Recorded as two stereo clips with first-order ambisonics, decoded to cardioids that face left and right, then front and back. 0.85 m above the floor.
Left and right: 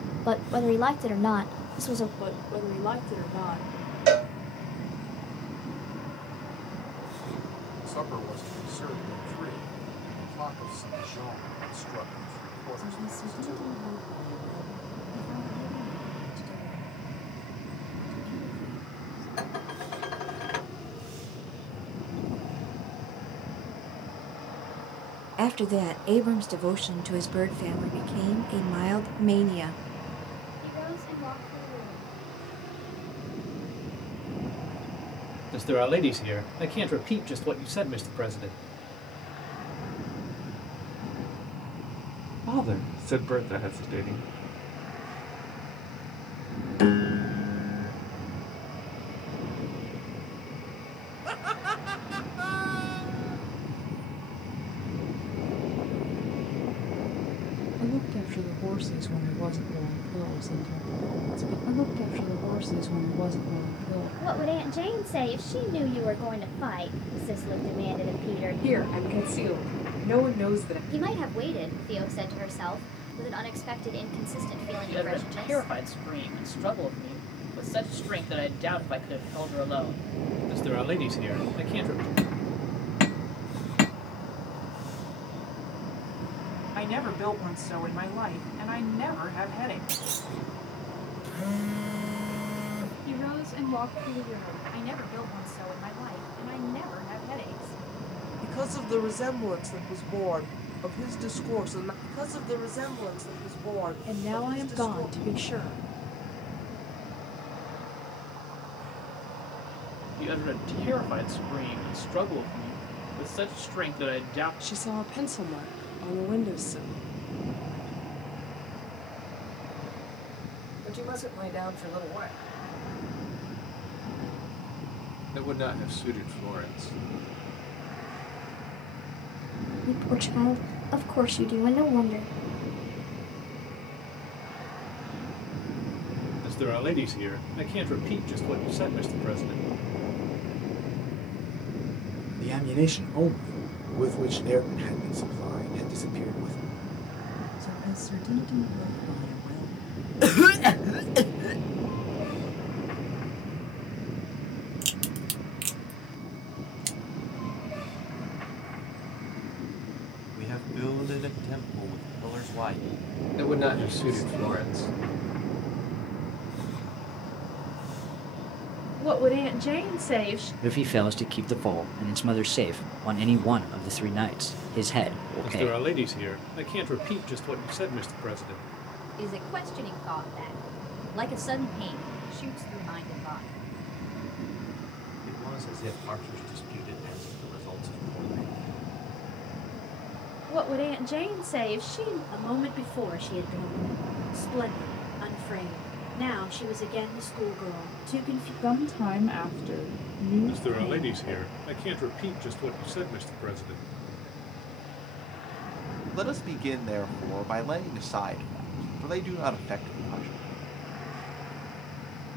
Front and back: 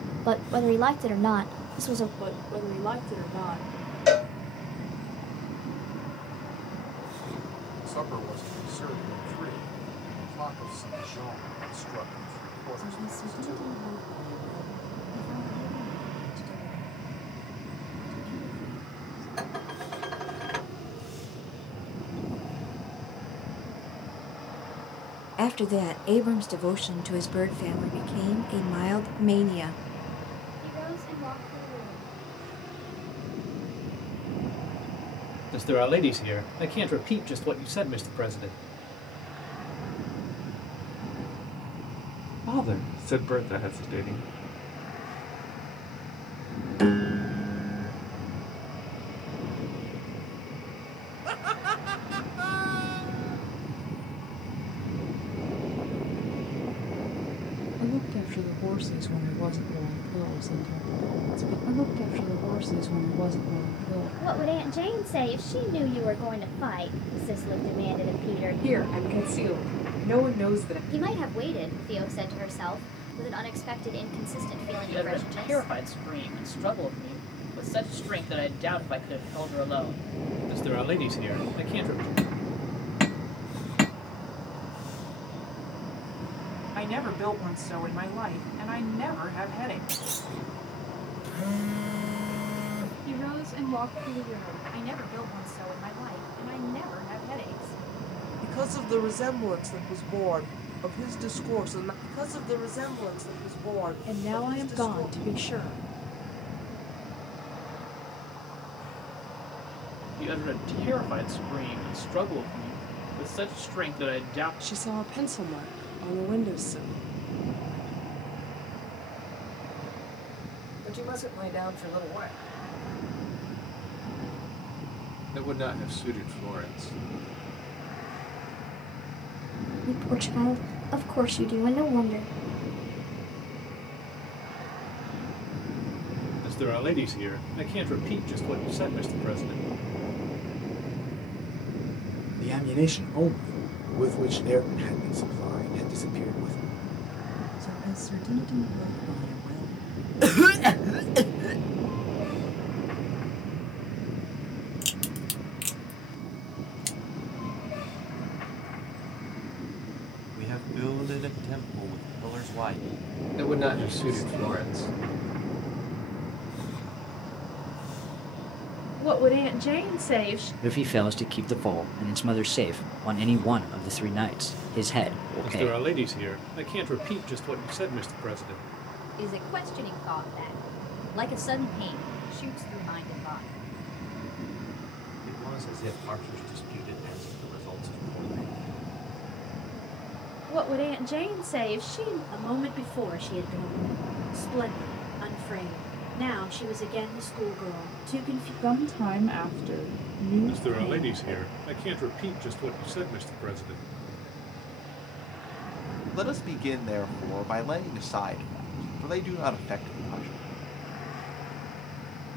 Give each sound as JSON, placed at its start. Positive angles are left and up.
{"t": 0.2, "sound": "a woman speaking", "azimuth_deg": 155, "distance_m": 0.5}
{"t": 2.2, "sound": "a woman speaking", "azimuth_deg": 105, "distance_m": 1.2}
{"t": 4.1, "sound": "a cowbell", "azimuth_deg": -65, "distance_m": 1.3}
{"t": 7.9, "sound": "a man speaking", "azimuth_deg": 60, "distance_m": 2.0}
{"t": 12.8, "sound": "a woman speaking", "azimuth_deg": 65, "distance_m": 2.5}
{"t": 19.4, "sound": "dishes clattering", "azimuth_deg": 80, "distance_m": 1.7}
{"t": 25.4, "sound": "a woman speaking", "azimuth_deg": -50, "distance_m": 0.6}
{"t": 30.6, "sound": "a woman speaking", "azimuth_deg": 120, "distance_m": 1.1}
{"t": 35.5, "sound": "a man speaking", "azimuth_deg": 15, "distance_m": 1.2}
{"t": 42.5, "sound": "a woman speaking", "azimuth_deg": -35, "distance_m": 1.7}
{"t": 46.8, "sound": "a piano", "azimuth_deg": 90, "distance_m": 0.6}
{"t": 51.2, "sound": "laughter", "azimuth_deg": -165, "distance_m": 0.6}
{"t": 57.8, "sound": "a woman speaking", "azimuth_deg": 0, "distance_m": 1.1}
{"t": 61.7, "sound": "a woman speaking", "azimuth_deg": 80, "distance_m": 0.9}
{"t": 64.2, "sound": "a woman speaking", "azimuth_deg": 30, "distance_m": 0.5}
{"t": 68.6, "sound": "a woman speaking", "azimuth_deg": 75, "distance_m": 1.7}
{"t": 70.9, "sound": "a woman speaking", "azimuth_deg": -120, "distance_m": 0.8}
{"t": 74.9, "sound": "a man speaking", "azimuth_deg": 50, "distance_m": 1.4}
{"t": 80.5, "sound": "a man speaking", "azimuth_deg": 5, "distance_m": 1.0}
{"t": 82.2, "sound": "hammering", "azimuth_deg": 70, "distance_m": 1.3}
{"t": 86.8, "sound": "a woman speaking", "azimuth_deg": 85, "distance_m": 1.9}
{"t": 89.9, "sound": "a clunk", "azimuth_deg": -110, "distance_m": 0.6}
{"t": 91.2, "sound": "a phone buzzing", "azimuth_deg": 25, "distance_m": 0.7}
{"t": 93.1, "sound": "a woman speaking", "azimuth_deg": 125, "distance_m": 1.4}
{"t": 94.7, "sound": "a woman speaking", "azimuth_deg": 60, "distance_m": 1.3}
{"t": 98.4, "sound": "a woman speaking", "azimuth_deg": 175, "distance_m": 0.6}
{"t": 102.0, "sound": "a woman speaking", "azimuth_deg": -45, "distance_m": 1.5}
{"t": 104.1, "sound": "a woman speaking", "azimuth_deg": 20, "distance_m": 0.7}
{"t": 110.2, "sound": "a man speaking", "azimuth_deg": 60, "distance_m": 1.5}
{"t": 114.6, "sound": "a woman speaking", "azimuth_deg": 135, "distance_m": 0.5}
{"t": 120.8, "sound": "a man speaking", "azimuth_deg": 30, "distance_m": 1.5}
{"t": 125.3, "sound": "a man speaking", "azimuth_deg": 80, "distance_m": 1.4}
{"t": 129.9, "sound": "a woman speaking", "azimuth_deg": 100, "distance_m": 1.4}
{"t": 136.4, "sound": "a man speaking", "azimuth_deg": 50, "distance_m": 1.6}
{"t": 142.4, "sound": "a man speaking", "azimuth_deg": -100, "distance_m": 0.9}
{"t": 147.6, "sound": "a woman speaking", "azimuth_deg": 70, "distance_m": 1.4}
{"t": 150.2, "sound": "a cough", "azimuth_deg": 95, "distance_m": 0.5}
{"t": 154.8, "sound": "a crack", "azimuth_deg": -65, "distance_m": 0.8}
{"t": 160.3, "sound": "a man speaking", "azimuth_deg": 145, "distance_m": 0.9}
{"t": 163.4, "sound": "a man speaking", "azimuth_deg": 70, "distance_m": 1.9}
{"t": 169.0, "sound": "a woman speaking", "azimuth_deg": 15, "distance_m": 1.1}
{"t": 170.6, "sound": "a man speaking", "azimuth_deg": -120, "distance_m": 0.5}
{"t": 175.4, "sound": "a man speaking", "azimuth_deg": 125, "distance_m": 0.7}
{"t": 179.2, "sound": "a woman speaking", "azimuth_deg": -5, "distance_m": 0.9}
{"t": 185.3, "sound": "a man speaking", "azimuth_deg": 70, "distance_m": 2.5}
{"t": 190.5, "sound": "a woman speaking", "azimuth_deg": 80, "distance_m": 0.7}
{"t": 192.3, "sound": "a woman speaking", "azimuth_deg": 110, "distance_m": 1.0}
{"t": 198.6, "sound": "a woman speaking", "azimuth_deg": 140, "distance_m": 0.6}
{"t": 200.5, "sound": "a man speaking", "azimuth_deg": 125, "distance_m": 1.7}
{"t": 206.2, "sound": "a man speaking", "azimuth_deg": -45, "distance_m": 0.6}